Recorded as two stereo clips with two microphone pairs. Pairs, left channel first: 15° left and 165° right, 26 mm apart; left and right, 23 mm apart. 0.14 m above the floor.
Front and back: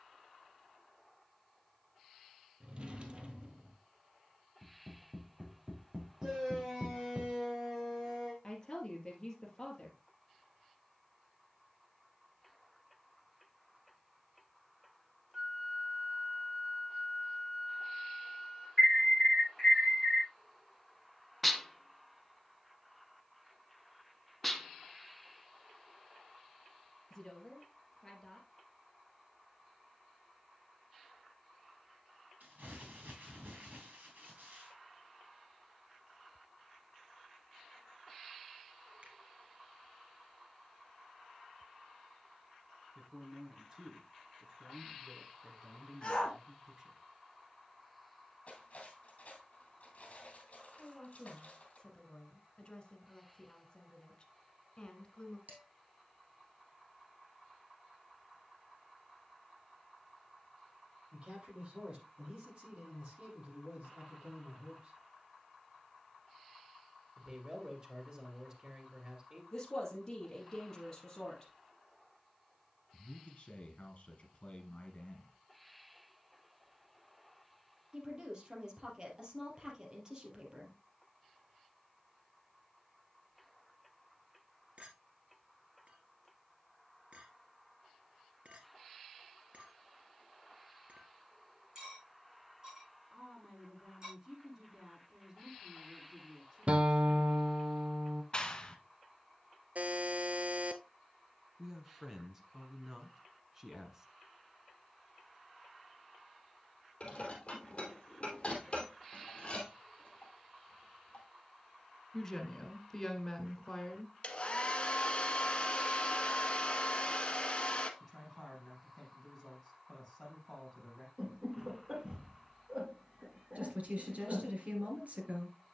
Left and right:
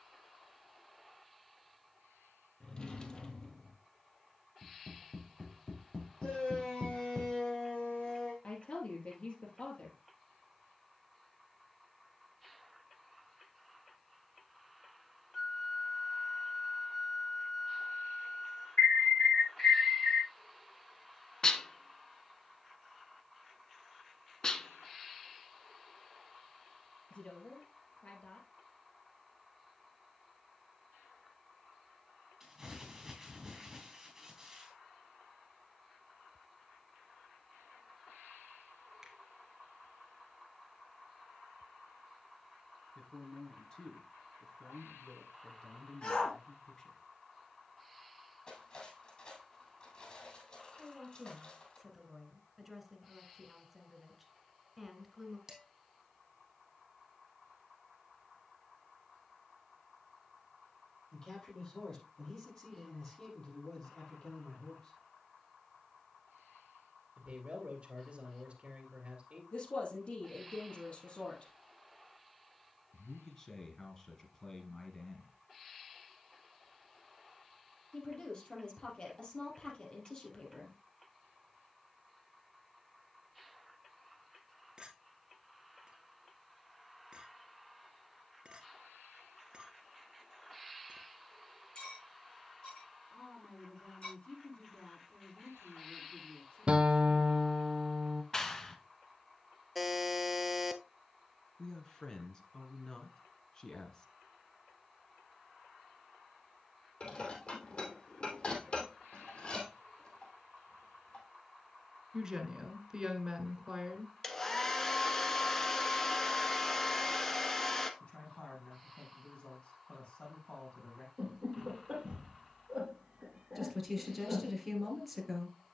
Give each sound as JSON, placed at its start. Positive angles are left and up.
{"t": 2.6, "sound": "a drawer", "azimuth_deg": 145, "distance_m": 1.4}
{"t": 4.6, "sound": "tapping", "azimuth_deg": 150, "distance_m": 4.0}
{"t": 6.2, "sound": "a shout", "azimuth_deg": 125, "distance_m": 5.5}
{"t": 8.4, "sound": "a woman speaking", "azimuth_deg": 80, "distance_m": 3.0}
{"t": 15.3, "sound": "a flute", "azimuth_deg": 180, "distance_m": 1.4}
{"t": 18.8, "sound": "an alarm", "azimuth_deg": 95, "distance_m": 3.5}
{"t": 21.4, "sound": "dishes clattering", "azimuth_deg": 100, "distance_m": 0.8}
{"t": 27.1, "sound": "a woman speaking", "azimuth_deg": 85, "distance_m": 3.0}
{"t": 32.4, "sound": "crumpling", "azimuth_deg": -165, "distance_m": 3.5}
{"t": 39.0, "sound": "a finger snap", "azimuth_deg": -160, "distance_m": 2.0}
{"t": 43.0, "sound": "a man speaking", "azimuth_deg": 135, "distance_m": 2.5}
{"t": 46.0, "sound": "a shout", "azimuth_deg": 80, "distance_m": 3.0}
{"t": 48.5, "sound": "cutlery clinking", "azimuth_deg": 45, "distance_m": 2.5}
{"t": 50.8, "sound": "a woman speaking", "azimuth_deg": -10, "distance_m": 1.7}
{"t": 55.5, "sound": "dishes clattering", "azimuth_deg": -160, "distance_m": 3.0}
{"t": 61.1, "sound": "a man speaking", "azimuth_deg": 145, "distance_m": 5.5}
{"t": 67.2, "sound": "a man speaking", "azimuth_deg": -110, "distance_m": 2.0}
{"t": 69.5, "sound": "a woman speaking", "azimuth_deg": 85, "distance_m": 3.5}
{"t": 72.9, "sound": "a man speaking", "azimuth_deg": 30, "distance_m": 2.5}
{"t": 77.9, "sound": "a woman speaking", "azimuth_deg": 135, "distance_m": 3.0}
{"t": 84.8, "sound": "a clink", "azimuth_deg": -135, "distance_m": 1.9}
{"t": 91.8, "sound": "cutlery clinking", "azimuth_deg": 130, "distance_m": 5.5}
{"t": 93.1, "sound": "a woman speaking", "azimuth_deg": 125, "distance_m": 7.5}
{"t": 96.7, "sound": "a guitar", "azimuth_deg": -130, "distance_m": 1.1}
{"t": 98.3, "sound": "a clap", "azimuth_deg": 40, "distance_m": 1.0}
{"t": 99.8, "sound": "a buzzer", "azimuth_deg": -175, "distance_m": 0.8}
{"t": 101.6, "sound": "a man speaking", "azimuth_deg": 130, "distance_m": 1.3}
{"t": 107.0, "sound": "dishes clattering", "azimuth_deg": 60, "distance_m": 3.0}
{"t": 112.1, "sound": "a woman speaking", "azimuth_deg": -45, "distance_m": 1.6}
{"t": 114.2, "sound": "a hair dryer", "azimuth_deg": 30, "distance_m": 1.1}
{"t": 118.0, "sound": "a man speaking", "azimuth_deg": 105, "distance_m": 5.5}
{"t": 121.2, "sound": "laughter", "azimuth_deg": -130, "distance_m": 2.0}
{"t": 123.5, "sound": "a woman speaking", "azimuth_deg": -175, "distance_m": 2.5}